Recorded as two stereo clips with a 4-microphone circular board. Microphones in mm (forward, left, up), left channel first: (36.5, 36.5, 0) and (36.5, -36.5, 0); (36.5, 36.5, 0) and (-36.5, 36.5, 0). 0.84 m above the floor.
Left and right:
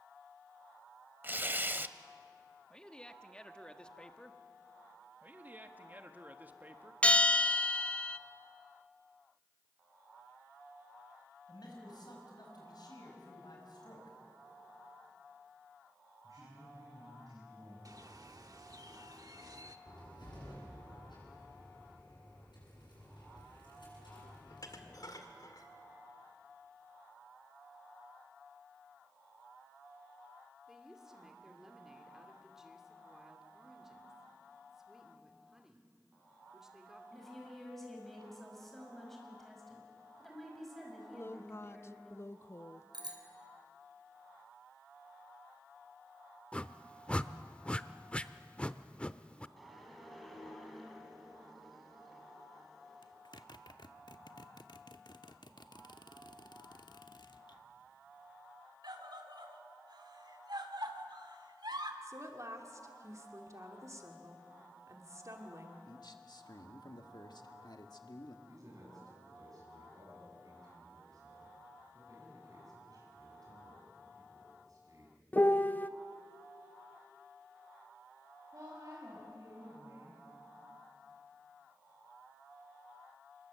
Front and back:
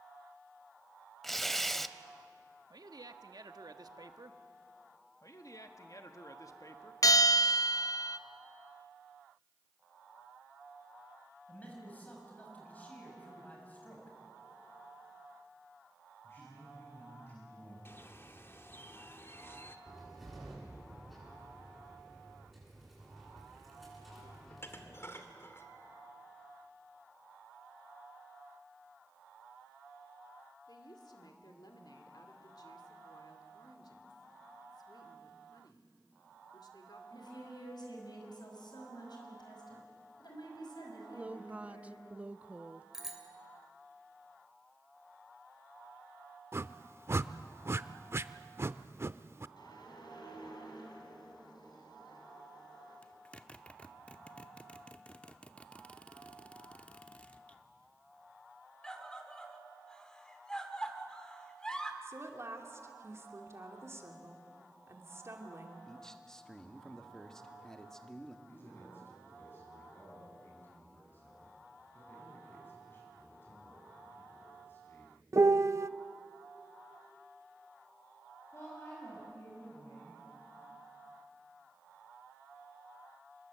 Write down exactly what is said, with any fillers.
Are you the acting editor of this paper? Are you the acting editor of this paper? The metal is soft enough to be sheared through by the stroke. You should not be knowledgeable. They used to make their lemonade out of the juice of wild oranges, sweetened with honey, which they got. In a few years, he had made himself so much detested that it might be said that he blow hot, blow cold. So at last, he slipped out of the circle, and stumbling... Each string from the first had its due length.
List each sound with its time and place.
1.2 s tearing paper: 80° right, 0.7 m
2.7 s a man speaking: 165° left, 1.2 m
5.2 s a man speaking: 25° right, 1.3 m
7.0 s a bell: 20° left, 0.7 m
11.5 s a man speaking: 70° left, 5.5 m
16.2 s a man speaking: 55° right, 7.5 m
17.9 s a bird: 55° right, 1.1 m
19.9 s a cupboard door: 90° left, 9.5 m
24.5 s dishes clattering: 55° left, 1.9 m
30.7 s a woman speaking: 5° right, 2.5 m
37.1 s a woman speaking: straight ahead, 5.5 m
41.1 s a woman speaking: 120° left, 0.6 m
42.9 s a bicycle bell: 95° right, 2.5 m
46.5 s a whoosh: 155° left, 0.5 m
49.6 s a whoosh: straight ahead, 4 m
53.0 s a zipper: 75° left, 0.9 m
58.8 s a scream: 80° right, 2.5 m
62.0 s a woman speaking: 135° right, 2.5 m
65.9 s a man speaking: 80° left, 1.7 m
68.5 s a man speaking: 55° right, 8 m
75.3 s a piano: 145° left, 0.5 m
78.5 s a woman speaking: 50° right, 4.5 m